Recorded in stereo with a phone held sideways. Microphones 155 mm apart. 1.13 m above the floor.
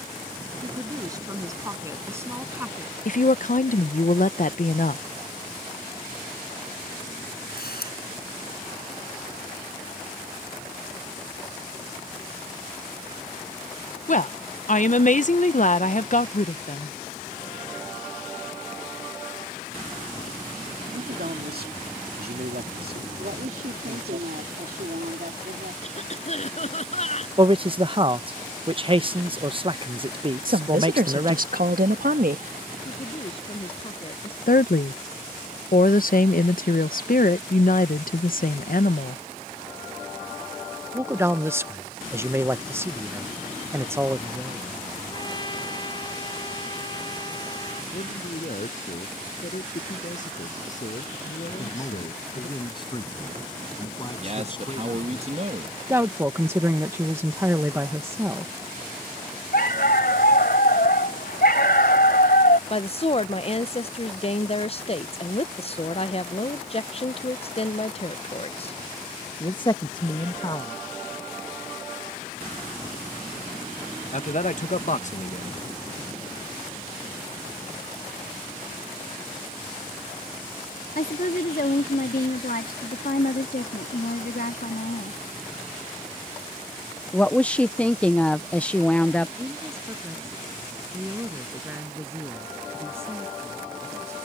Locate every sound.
0.6 s a woman speaking: 25° right (ahead or behind); by 3.0 s 10° right (ahead or behind)
3.0 s a woman speaking: 55° left (ahead or behind)
7.5 s a camera shutter: 80° left
14.1 s a woman speaking: 55° left (ahead or behind)
20.9 s a man speaking: 80° right
23.2 s a woman speaking: 70° right (ahead or behind)
25.8 s a cough: 45° left (ahead or behind)
27.4 s a man speaking: 35° right (ahead or behind)
30.4 s a woman speaking: 65° right (ahead or behind)
32.9 s a woman speaking: 35° left (ahead or behind)
34.5 s a woman speaking: 65° left (ahead or behind)
40.9 s a man speaking: 15° right (ahead or behind)
45.1 s a trumpet: 30° left (ahead or behind)
47.9 s a man speaking: 50° left (ahead or behind)
51.5 s a man speaking: 30° left (ahead or behind)
54.2 s a man speaking: 40° right (ahead or behind)
55.9 s a woman speaking: 15° right (ahead or behind)
59.5 s a dog barking: 80° left
62.7 s a woman speaking: 40° left (ahead or behind)
69.4 s a man speaking: 30° left (ahead or behind)
74.1 s a man speaking: 50° left (ahead or behind)
81.0 s a woman speaking: 65° left (ahead or behind)
87.1 s a woman speaking: 10° left (ahead or behind)
89.4 s a woman speaking: 15° right (ahead or behind)